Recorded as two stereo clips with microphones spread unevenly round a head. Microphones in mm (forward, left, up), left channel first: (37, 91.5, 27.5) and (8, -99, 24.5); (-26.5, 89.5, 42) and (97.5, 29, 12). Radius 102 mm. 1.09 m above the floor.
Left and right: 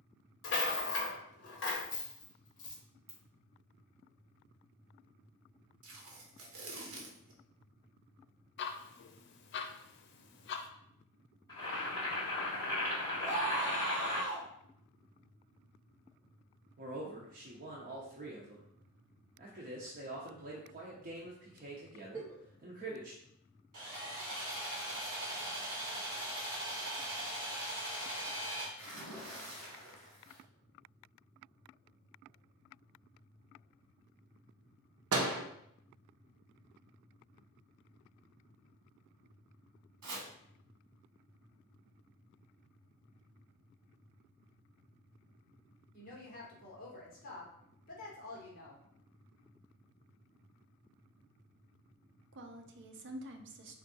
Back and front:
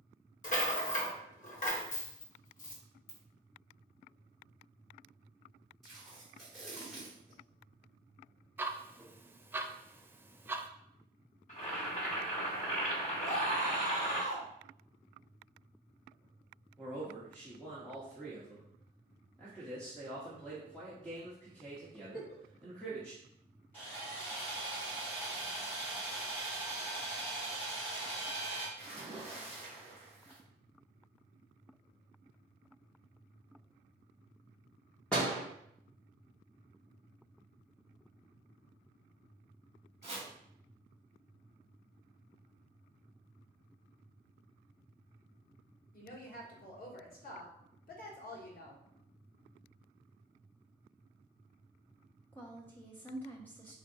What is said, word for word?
Moreover, she won all three of them. After this, they often played a quiet game of piquet together and cribbage. You know you have to pull over and stop, but that's all you know. Quality is sometimes the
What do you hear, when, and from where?
0.4 s a rattle: 120° left, 1.3 m
3.1 s a ringtone: 165° right, 1.0 m
5.8 s tape being pulled: 115° right, 0.9 m
8.6 s ticking: 50° left, 0.5 m
11.5 s boiling: 155° left, 1.4 m
13.2 s a scream: 155° right, 1.3 m
16.8 s a man speaking: 115° right, 0.7 m
22.1 s a giggle: 175° right, 0.7 m
23.7 s sawing: 125° right, 2 m
28.8 s a splash: 120° right, 1.9 m
35.1 s a door slam: 120° right, 0.7 m
40.0 s chopping: 105° right, 1.2 m
45.9 s a woman speaking: 130° left, 1.3 m
52.3 s a woman speaking: 120° right, 0.6 m